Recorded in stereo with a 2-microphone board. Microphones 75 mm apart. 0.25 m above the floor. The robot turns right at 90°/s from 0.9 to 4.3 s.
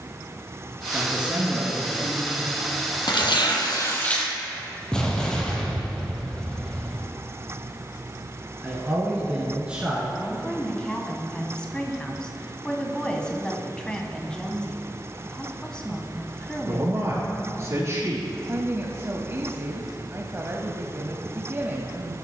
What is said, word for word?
I've always been a bit shy. We're in the cabin by the spring house where the boys have left the tramp and Jonesy. A puff of smoke went curling. Oh my, said she. Finding it so easy, I thought I would begin at the beginning.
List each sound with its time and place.
0.9 s a man speaking: 165° left, 3.5 m; by 3.0 s 10° right, 3.5 m
3.1 s tearing paper: 65° left, 2 m; by 4.3 s straight behind, 2 m
4.9 s an explosion: 10° left (ahead or behind), 2.5 m
8.6 s a man speaking: 15° right (ahead or behind), 2.5 m
10.2 s a woman speaking: 10° left (ahead or behind), 1.7 m
16.7 s a man speaking: 40° right (ahead or behind), 4 m
18.5 s a woman speaking: 35° right (ahead or behind), 1.1 m